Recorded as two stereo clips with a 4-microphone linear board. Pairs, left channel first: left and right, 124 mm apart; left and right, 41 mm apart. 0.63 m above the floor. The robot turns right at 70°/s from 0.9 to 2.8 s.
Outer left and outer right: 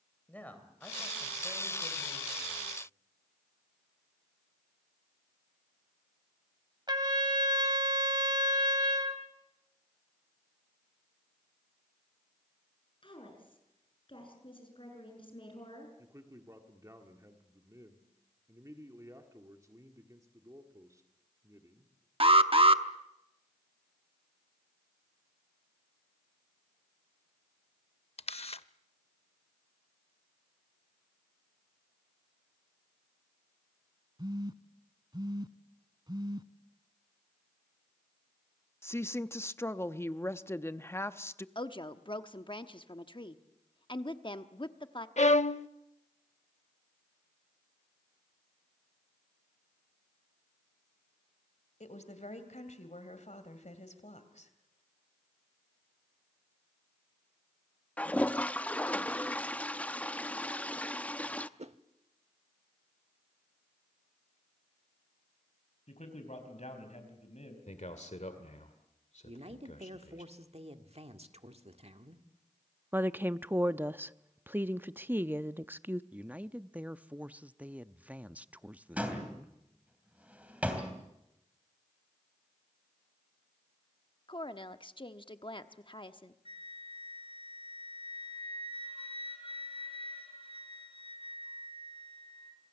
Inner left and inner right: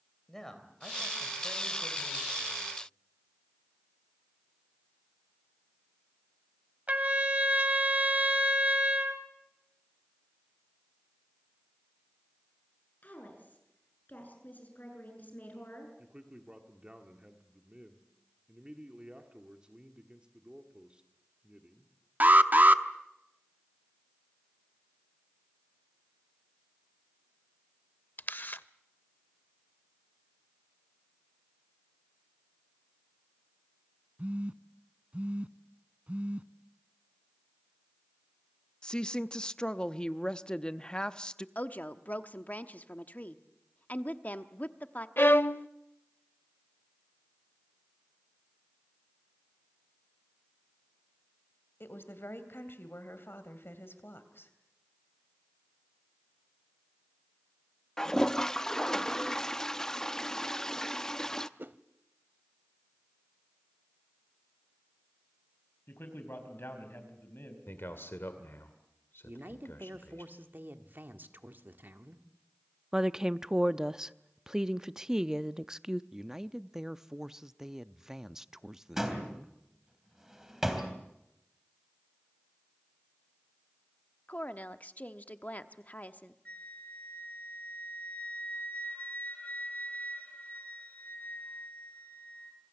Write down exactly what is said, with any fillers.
Now, I've got some very good news for you. Alex, gasped missus Gregory in dismayed horror. I quickly brought them down and handed them in, and immediately afterwards leaned against the doorpost, knitting. Ceasing to struggle, he rested in half stu- Ojo broke some branches from a tree, and with them whipped the fire. It was the very country where her father fed his flocks. He quickly brought them down and handed them in. I think I'll sit up now. United their forces, they advanced towards the town. Mother came toward us, pleading fatigue as an excuse. United their forces, they advanced towards the town. Coronel exchanged a glance with Hyacinth.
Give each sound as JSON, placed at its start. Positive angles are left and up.
{"t": 0.3, "sound": "a man speaking", "azimuth_deg": 165, "distance_m": 3.5}
{"t": 6.9, "sound": "a trumpet", "side_deg": -35, "distance_m": 2.0}
{"t": 13.0, "sound": "a woman speaking", "side_deg": 45, "distance_m": 7.0}
{"t": 16.0, "sound": "a man speaking", "side_deg": -25, "distance_m": 1.7}
{"t": 22.2, "sound": "an alarm", "side_deg": -50, "distance_m": 0.8}
{"t": 28.2, "sound": "a camera shutter", "side_deg": 55, "distance_m": 0.5}
{"t": 34.2, "sound": "a phone buzzing", "side_deg": -35, "distance_m": 0.8}
{"t": 38.8, "sound": "a woman speaking", "side_deg": 20, "distance_m": 0.7}
{"t": 41.5, "sound": "a woman speaking", "side_deg": 40, "distance_m": 1.0}
{"t": 45.2, "sound": "a violin", "side_deg": 70, "distance_m": 0.6}
{"t": 51.8, "sound": "a woman speaking", "side_deg": 70, "distance_m": 2.5}
{"t": 58.0, "sound": "a toilet flushing", "side_deg": 10, "distance_m": 0.6}
{"t": 61.6, "sound": "a whoosh", "side_deg": -60, "distance_m": 0.6}
{"t": 65.9, "sound": "a man speaking", "side_deg": 65, "distance_m": 4.0}
{"t": 67.7, "sound": "a man speaking", "side_deg": 70, "distance_m": 1.9}
{"t": 69.2, "sound": "a man speaking", "side_deg": -55, "distance_m": 1.6}
{"t": 72.9, "sound": "a woman speaking", "side_deg": -15, "distance_m": 0.5}
{"t": 76.1, "sound": "a man speaking", "side_deg": -10, "distance_m": 0.6}
{"t": 79.0, "sound": "a door slam", "side_deg": -10, "distance_m": 3.0}
{"t": 84.3, "sound": "a woman speaking", "side_deg": 40, "distance_m": 1.0}
{"t": 86.5, "sound": "a flute", "side_deg": 45, "distance_m": 3.5}